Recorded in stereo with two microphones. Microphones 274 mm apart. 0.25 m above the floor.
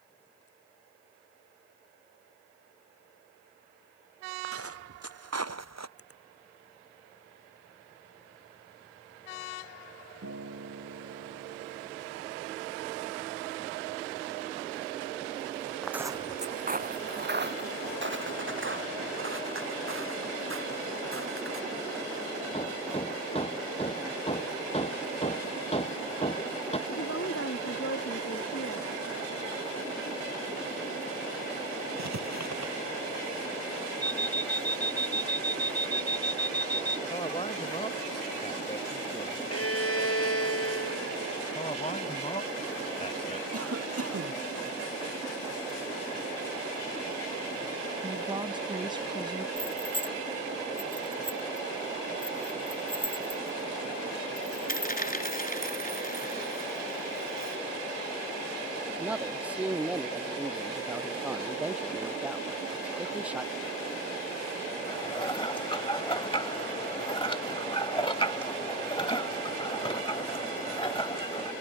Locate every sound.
4.4 s footsteps: 55° right (ahead or behind); by 5.9 s 75° right (ahead or behind)
6.0 s a finger snap: 55° left (ahead or behind)
10.2 s a guitar: 70° right (ahead or behind)
15.8 s footsteps: 5° left (ahead or behind); by 21.7 s 50° right (ahead or behind)
22.5 s hammering: 20° left (ahead or behind)
26.9 s a woman speaking: 55° left (ahead or behind)
32.0 s writing: 75° right (ahead or behind)
34.0 s an alarm clock: 5° left (ahead or behind)
37.1 s a man speaking: 20° left (ahead or behind)
39.5 s a violin: 60° left (ahead or behind)
41.5 s a man speaking: 25° left (ahead or behind)
43.5 s a cough: 60° right (ahead or behind)
48.0 s a woman speaking: 15° right (ahead or behind)
49.6 s keys jangling: 20° left (ahead or behind)
54.7 s a dropped coin: 30° left (ahead or behind)
59.0 s a man speaking: 5° right (ahead or behind)
64.9 s dishes clattering: 20° left (ahead or behind)